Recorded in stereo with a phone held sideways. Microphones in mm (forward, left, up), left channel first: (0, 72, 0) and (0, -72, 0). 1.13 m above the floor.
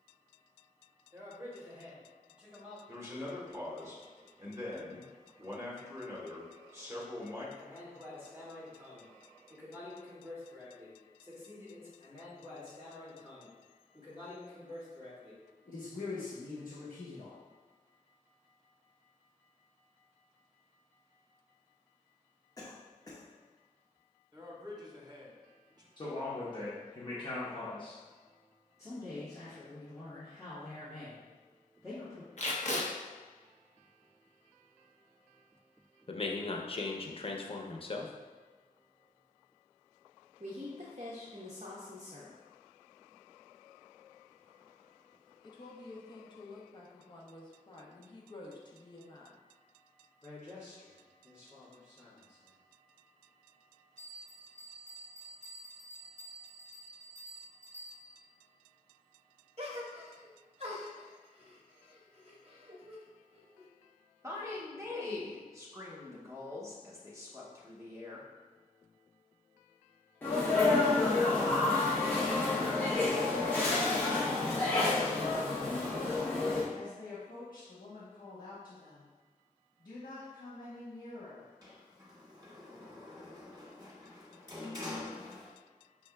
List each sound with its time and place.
1.1 s a man speaking: 25° right (ahead or behind), 1.3 m; by 2.8 s 5° right (ahead or behind), 1.9 m
2.9 s a man speaking: 20° right (ahead or behind), 1.1 m
7.6 s a man speaking: 15° right (ahead or behind), 1.2 m
12.0 s a man speaking: 30° left (ahead or behind), 1.8 m
15.7 s a man speaking: 70° left (ahead or behind), 1.1 m
22.6 s a cough: 25° left (ahead or behind), 0.8 m
24.3 s a man speaking: 30° right (ahead or behind), 0.8 m
26.0 s a man speaking: 35° left (ahead or behind), 0.8 m
28.8 s a man speaking: 20° left (ahead or behind), 1.9 m
32.4 s tape being pulled: 55° left (ahead or behind), 0.7 m
36.1 s a man speaking: 40° left (ahead or behind), 0.5 m
40.4 s a woman speaking: 50° right (ahead or behind), 0.5 m
45.4 s a woman speaking: 30° left (ahead or behind), 0.8 m
50.2 s a man speaking: 20° left (ahead or behind), 1.8 m
54.0 s a bell: 50° left (ahead or behind), 1.6 m
59.6 s a gasp: 45° right (ahead or behind), 0.7 m
64.2 s a woman speaking: 20° right (ahead or behind), 1.0 m
70.2 s a sneeze: 15° left (ahead or behind), 0.8 m
76.7 s a woman speaking: 75° left (ahead or behind), 1.2 m
81.6 s a sliding door: 25° right (ahead or behind), 0.8 m